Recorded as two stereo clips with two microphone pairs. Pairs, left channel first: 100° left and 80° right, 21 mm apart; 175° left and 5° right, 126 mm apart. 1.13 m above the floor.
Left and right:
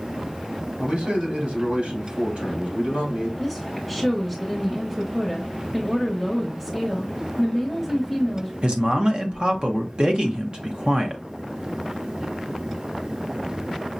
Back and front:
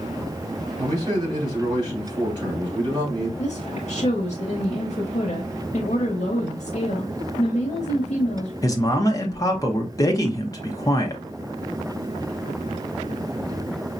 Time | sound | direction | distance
0.8 | a man speaking | 60° right | 3 m
3.4 | a woman speaking | 165° right | 1.3 m
8.6 | a man speaking | 125° right | 0.9 m